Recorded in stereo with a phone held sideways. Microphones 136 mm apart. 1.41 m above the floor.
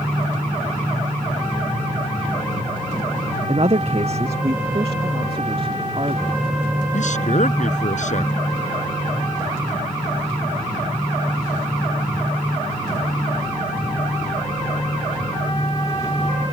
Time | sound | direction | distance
3.5 | a man speaking | 50° right (ahead or behind) | ?
6.9 | a man speaking | 60° left (ahead or behind) | ?